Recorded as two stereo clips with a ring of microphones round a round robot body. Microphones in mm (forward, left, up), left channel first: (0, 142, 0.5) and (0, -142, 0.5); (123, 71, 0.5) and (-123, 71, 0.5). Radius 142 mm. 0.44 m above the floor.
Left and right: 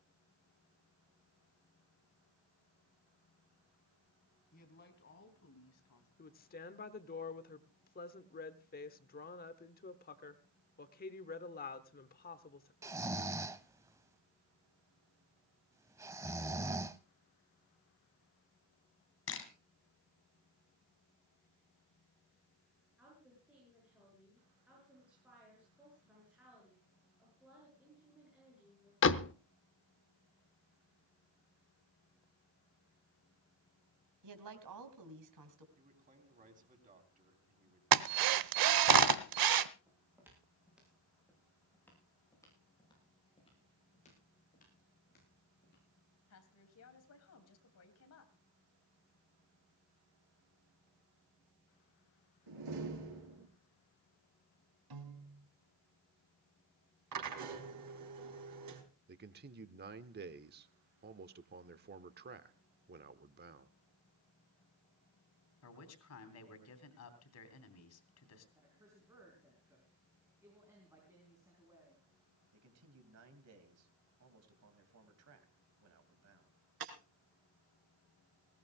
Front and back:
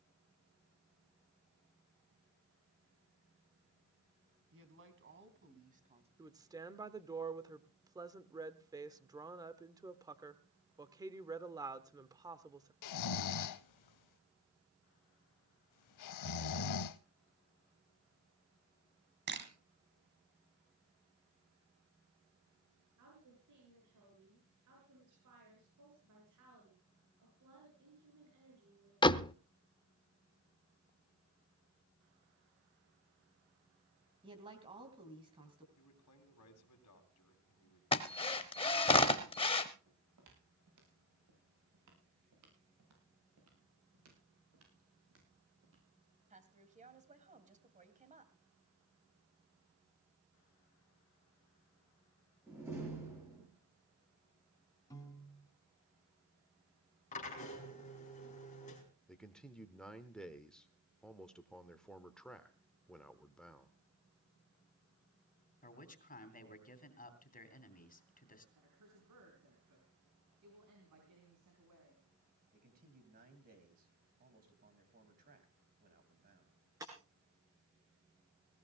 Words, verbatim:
He had liked all police constables. Who would stand by the door with her pleasant red face drawn up into a pucker while Katie read aloud some impossible sentences. Out of the theater, Shelby, out from its fires, pulsed vitality, a flood of inhuman energy was... He had liked all police constables. He would claim the rights of a doctor, and he would... Passed through here on his way home just before you came up. They continued nine days, almost upon their former track, when outward bound. For which crime they were given up to their enemies, to the... That accursed bird, that uh, it will end by getting me sent away. They continued nine days, almost upon their former track, when outward bound.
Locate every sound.
4.5 s a man speaking: 150° left, 3.5 m; by 6.1 s 115° left, 3 m
6.2 s a woman speaking: 115° left, 1.1 m
12.8 s snoring: 10° right, 0.6 m
19.3 s a camera shutter: 135° left, 2.5 m
23.0 s a woman speaking: 175° right, 7.5 m
29.0 s a door slam: 65° left, 0.7 m
34.2 s a man speaking: 105° right, 3 m
35.8 s a man speaking: 30° right, 3.5 m
37.9 s a drill: 75° right, 0.6 m
39.9 s footsteps: 170° right, 9.5 m; by 45.9 s 145° left, 10 m
46.3 s a woman speaking: 120° left, 3 m
52.5 s a door slam: 100° right, 6 m
54.9 s a piano: 80° right, 1.7 m
57.1 s a drill: 65° right, 4.5 m
59.1 s a man speaking: 85° right, 0.9 m
65.6 s a man speaking: 55° left, 3 m
68.5 s a man speaking: 170° right, 4.5 m
72.5 s a man speaking: 120° right, 3 m
76.8 s breaking glass: 100° right, 3 m